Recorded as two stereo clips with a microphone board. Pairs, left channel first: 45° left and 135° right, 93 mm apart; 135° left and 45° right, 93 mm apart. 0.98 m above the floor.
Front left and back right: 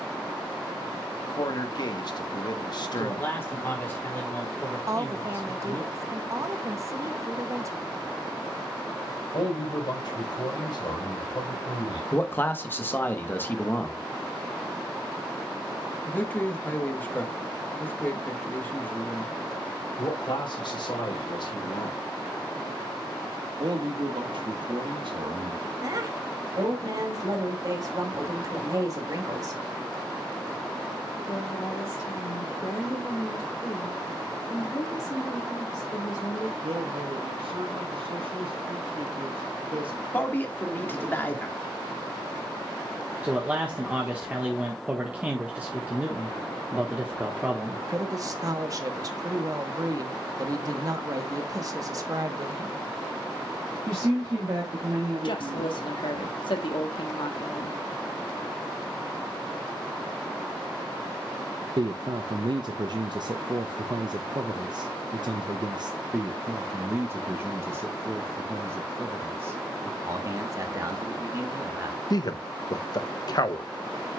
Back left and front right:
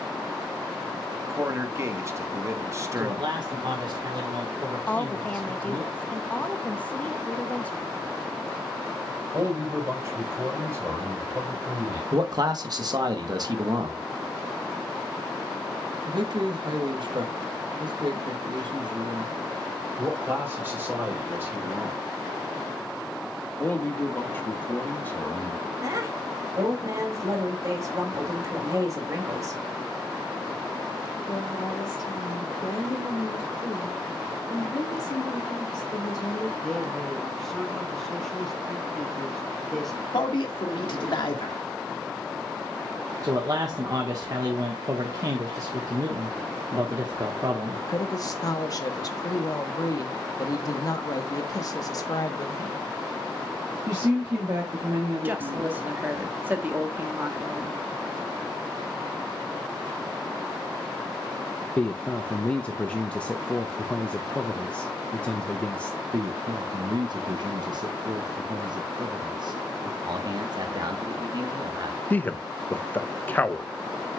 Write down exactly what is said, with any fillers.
Coroner Gage took the witness sternly. All the family do this, and all of them sleep through the winter. All Weaverbuck's recordings are in the public domain. To what class of society does he belong? Victory is highly instructive. This great declaration is real. To what class of society does he belong? All Weaverbuck's recordings are in the Ah! Old man's leathery face rumpled into a maze of wrinkles. All this time, Brandy woman was free, and witnessing perhaps there was no real way some of the socialist activities. There's far be it for me to deny them. So at last in August, Hallie went over to Cambridge to speak to Newton about the difficult problem. Critical scholarship was pretty well agreed, but he did not write the epistles ascribed to him. He soon came back with many other Just listen to her, said the old king mockingly. Be it far from me to presume to set forth the ways of Providence, returned the guest. Be it far from me to presume to set forth the ways of Providence. All hands sat down to the evening meal now. He had got that coward.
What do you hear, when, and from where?
1.2 s a man speaking: 10° left, 1.1 m
3.0 s a man speaking: 15° right, 2.5 m
4.9 s a woman speaking: 160° right, 0.8 m
9.3 s a man speaking: 15° left, 4.5 m
12.1 s a man speaking: 15° right, 1.1 m
16.1 s a man speaking: 20° right, 1.1 m
20.0 s a man speaking: 20° left, 3 m
23.6 s a man speaking: 160° right, 1.5 m
25.8 s a woman speaking: 90° right, 2 m
31.3 s a woman speaking: 90° left, 3 m
36.6 s a man speaking: 140° right, 1.3 m
40.1 s a man speaking: 115° left, 1.9 m
43.2 s a man speaking: 70° right, 1.2 m
47.9 s a woman speaking: straight behind, 1.2 m
53.9 s a woman speaking: 90° right, 1.7 m
55.2 s a woman speaking: 25° left, 1.4 m
61.8 s a man speaking: 150° right, 0.6 m
66.1 s a man speaking: 75° right, 0.6 m
70.0 s a man speaking: 80° right, 1.3 m
72.1 s a man speaking: 70° left, 0.7 m